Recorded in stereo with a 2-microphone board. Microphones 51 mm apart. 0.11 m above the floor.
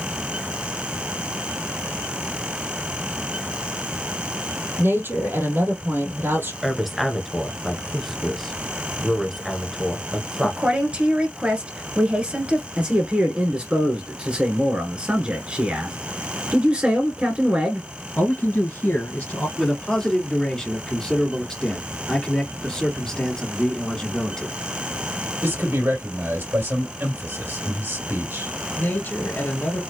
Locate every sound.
4.8 s a woman speaking: 50° right (ahead or behind), 3 m
6.6 s a woman speaking: centre (ahead or behind), 1.1 m
10.4 s a woman speaking: 25° right (ahead or behind), 1.2 m
12.8 s a man speaking: 25° right (ahead or behind), 1.1 m
18.2 s a man speaking: 30° left (ahead or behind), 1.5 m
19.6 s a man speaking: 15° left (ahead or behind), 1.8 m
25.4 s a man speaking: 50° right (ahead or behind), 3 m
28.8 s a woman speaking: 45° left (ahead or behind), 2.5 m